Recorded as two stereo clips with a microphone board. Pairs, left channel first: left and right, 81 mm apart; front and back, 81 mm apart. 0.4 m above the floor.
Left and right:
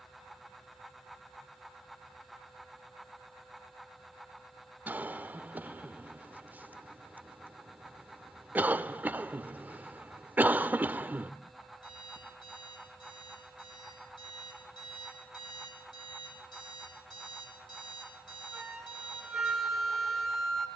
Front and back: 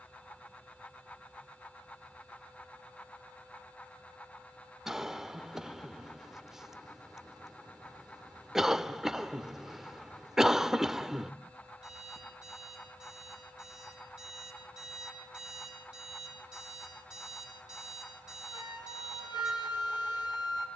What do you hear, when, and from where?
4.9 s a cough: 105° right, 0.9 m
11.8 s an alarm clock: 100° left, 6.5 m
18.5 s a flute: 5° right, 4 m